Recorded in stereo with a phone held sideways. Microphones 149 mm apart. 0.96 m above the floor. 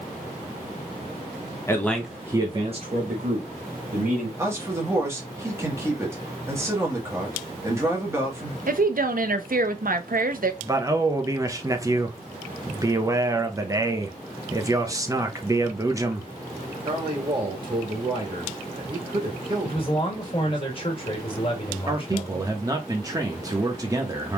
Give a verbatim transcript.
At length he advanced toward the group, the meaning, "As for the horse, he can keep it, and sit on the cart, and drive about from..." If he don't interfere with my prayers, they... But oh, Beamish nephew, beware of the day, if your snark be a boojum. Charlie Wall told the rider that he could have killed him. It was long before another church rate was levied in Marshall. Our people have not been trained to work together.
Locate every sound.
1.7 s a man speaking: 20° left (ahead or behind), 0.7 m; by 4.3 s 70° right (ahead or behind), 1.6 m
4.4 s a man speaking: 20° right (ahead or behind), 1.3 m
8.7 s a woman speaking: 65° right (ahead or behind), 0.6 m
10.6 s a man speaking: 20° right (ahead or behind), 0.6 m
16.8 s a man speaking: 30° right (ahead or behind), 1.0 m
19.6 s a man speaking: 35° left (ahead or behind), 1.3 m
21.9 s a man speaking: 25° right (ahead or behind), 0.9 m